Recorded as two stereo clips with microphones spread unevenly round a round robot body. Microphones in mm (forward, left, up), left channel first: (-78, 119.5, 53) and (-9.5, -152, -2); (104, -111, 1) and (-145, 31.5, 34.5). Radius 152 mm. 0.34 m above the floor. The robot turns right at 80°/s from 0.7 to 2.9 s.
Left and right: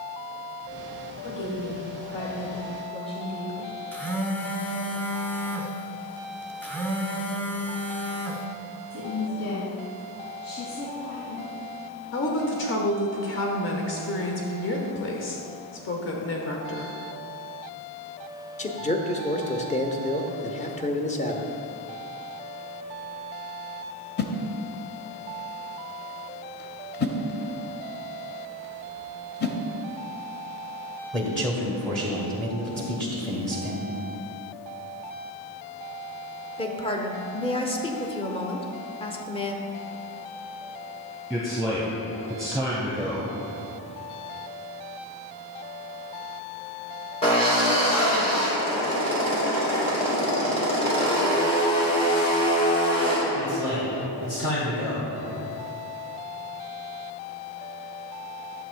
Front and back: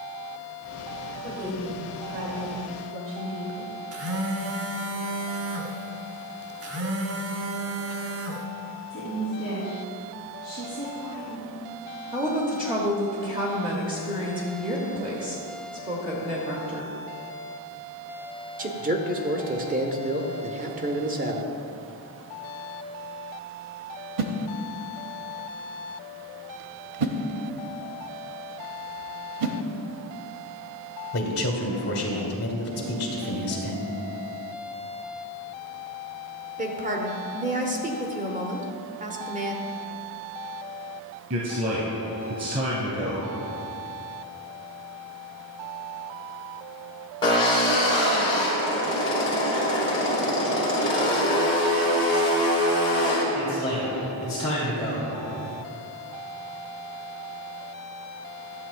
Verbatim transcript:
How about the trouble that the cattlemen experiencing near the place? Spoke up Ned Rector. Chip jerked his horse to a standstill and half turned in the saddle. Lady Chiltern before she went to make a speech to Phineas Finn. Beg pardon, may I speak with you a moment? Asked the man. It's late. It's time to go. It's late. It's time to go.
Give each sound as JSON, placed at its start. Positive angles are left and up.
{"t": 1.2, "sound": "a woman speaking", "azimuth_deg": 45, "distance_m": 1.3}
{"t": 3.9, "sound": "a phone buzzing", "azimuth_deg": -170, "distance_m": 1.0}
{"t": 8.9, "sound": "a woman speaking", "azimuth_deg": 60, "distance_m": 3.0}
{"t": 12.1, "sound": "a woman speaking", "azimuth_deg": 80, "distance_m": 1.0}
{"t": 18.6, "sound": "a man speaking", "azimuth_deg": 160, "distance_m": 0.8}
{"t": 24.2, "sound": "a whoosh", "azimuth_deg": 165, "distance_m": 0.7}
{"t": 31.1, "sound": "a man speaking", "azimuth_deg": 10, "distance_m": 1.6}
{"t": 36.6, "sound": "a woman speaking", "azimuth_deg": 175, "distance_m": 0.9}
{"t": 41.3, "sound": "a man speaking", "azimuth_deg": -160, "distance_m": 1.8}
{"t": 47.2, "sound": "a drill", "azimuth_deg": 30, "distance_m": 1.8}
{"t": 53.4, "sound": "a man speaking", "azimuth_deg": 40, "distance_m": 2.0}